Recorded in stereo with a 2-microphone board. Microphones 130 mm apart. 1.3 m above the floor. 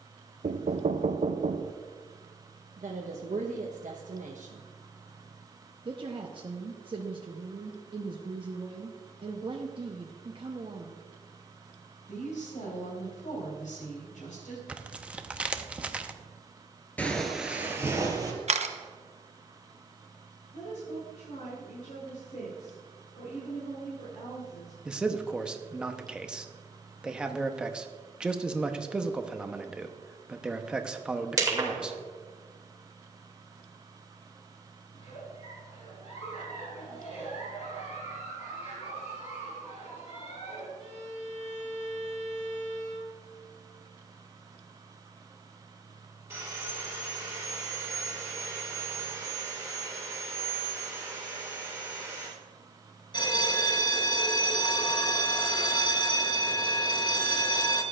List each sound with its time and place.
0.4 s knocking: 70° right (ahead or behind), 0.5 m
2.8 s a woman speaking: 70° right (ahead or behind), 1.1 m
5.8 s a woman speaking: 40° right (ahead or behind), 0.9 m
12.1 s a woman speaking: 70° left (ahead or behind), 4.5 m
14.7 s tearing paper: 10° right (ahead or behind), 0.6 m
17.0 s footsteps: 10° left (ahead or behind), 1.3 m; by 18.3 s 25° right (ahead or behind), 2 m
18.5 s a camera shutter: 55° right (ahead or behind), 0.7 m
20.5 s a woman speaking: 75° left (ahead or behind), 3.5 m
24.9 s a man speaking: 5° right (ahead or behind), 0.8 m
31.4 s crushing: 25° right (ahead or behind), 2.5 m
35.0 s a giggle: 65° left (ahead or behind), 3.5 m
40.8 s a violin: 70° left (ahead or behind), 3 m
46.3 s sawing: 20° right (ahead or behind), 3 m
53.1 s a bell: 35° left (ahead or behind), 1.1 m